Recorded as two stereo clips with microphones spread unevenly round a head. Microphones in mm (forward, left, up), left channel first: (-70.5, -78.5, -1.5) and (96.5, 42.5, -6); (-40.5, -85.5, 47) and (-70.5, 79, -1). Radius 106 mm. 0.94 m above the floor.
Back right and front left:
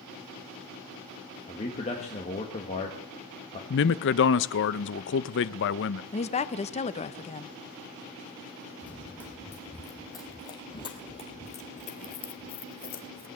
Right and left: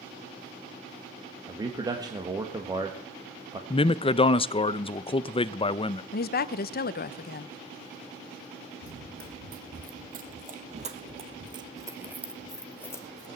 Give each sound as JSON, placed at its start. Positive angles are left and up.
{"t": 1.5, "sound": "a man speaking", "azimuth_deg": 155, "distance_m": 1.3}
{"t": 3.7, "sound": "a man speaking", "azimuth_deg": -145, "distance_m": 0.5}
{"t": 6.1, "sound": "a woman speaking", "azimuth_deg": -100, "distance_m": 0.6}
{"t": 8.8, "sound": "running footsteps", "azimuth_deg": 135, "distance_m": 2.5}